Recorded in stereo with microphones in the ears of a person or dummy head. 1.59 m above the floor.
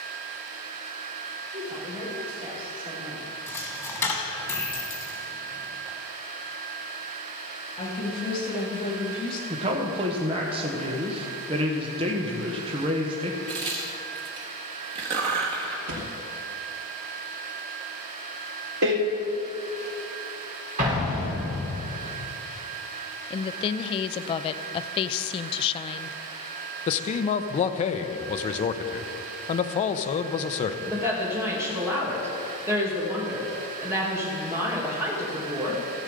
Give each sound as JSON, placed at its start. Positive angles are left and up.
{"t": 1.5, "sound": "a woman speaking", "side_deg": -30, "distance_m": 4.5}
{"t": 3.5, "sound": "a dropped coin", "side_deg": 10, "distance_m": 2.5}
{"t": 7.8, "sound": "a woman speaking", "side_deg": 30, "distance_m": 3.5}
{"t": 9.5, "sound": "a man speaking", "side_deg": -30, "distance_m": 1.3}
{"t": 13.5, "sound": "a crack", "side_deg": -20, "distance_m": 1.0}
{"t": 15.9, "sound": "a thud", "side_deg": -60, "distance_m": 3.0}
{"t": 18.8, "sound": "a door slam", "side_deg": -75, "distance_m": 2.5}
{"t": 20.8, "sound": "an explosion", "side_deg": -45, "distance_m": 4.5}
{"t": 23.3, "sound": "a woman speaking", "side_deg": 30, "distance_m": 0.6}
{"t": 26.9, "sound": "a man speaking", "side_deg": 35, "distance_m": 0.8}
{"t": 30.9, "sound": "a woman speaking", "side_deg": -15, "distance_m": 2.0}